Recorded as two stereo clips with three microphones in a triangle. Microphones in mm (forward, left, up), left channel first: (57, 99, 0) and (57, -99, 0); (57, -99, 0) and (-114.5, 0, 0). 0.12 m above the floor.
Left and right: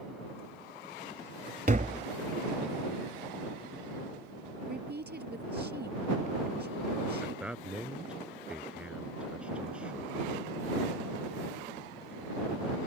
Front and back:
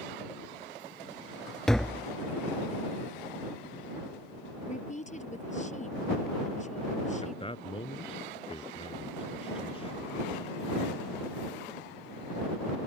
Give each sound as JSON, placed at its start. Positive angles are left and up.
{"t": 1.7, "sound": "tapping", "azimuth_deg": -115}
{"t": 4.7, "sound": "a woman speaking", "azimuth_deg": -75}
{"t": 7.2, "sound": "a man speaking", "azimuth_deg": -10}